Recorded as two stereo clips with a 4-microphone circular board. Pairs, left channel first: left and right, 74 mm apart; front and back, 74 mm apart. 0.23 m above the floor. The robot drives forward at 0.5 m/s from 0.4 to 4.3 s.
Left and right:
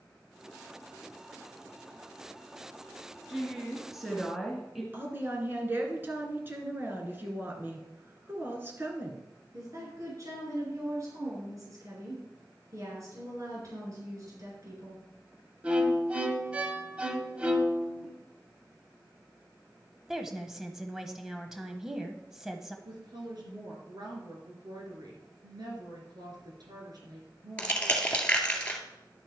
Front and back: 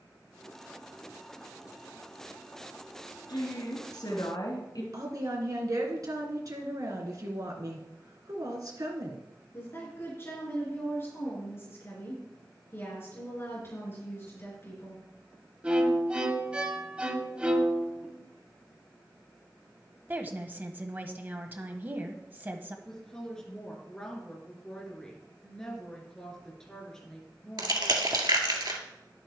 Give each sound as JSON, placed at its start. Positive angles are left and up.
{"t": 3.3, "sound": "a woman speaking", "azimuth_deg": -5, "distance_m": 2.5}
{"t": 4.9, "sound": "a woman speaking", "azimuth_deg": -150, "distance_m": 2.5}
{"t": 9.5, "sound": "a woman speaking", "azimuth_deg": -55, "distance_m": 4.0}
{"t": 15.6, "sound": "a violin", "azimuth_deg": -135, "distance_m": 1.0}
{"t": 20.1, "sound": "a woman speaking", "azimuth_deg": -170, "distance_m": 1.0}
{"t": 22.9, "sound": "a woman speaking", "azimuth_deg": -80, "distance_m": 2.5}
{"t": 27.6, "sound": "crushing", "azimuth_deg": 160, "distance_m": 1.9}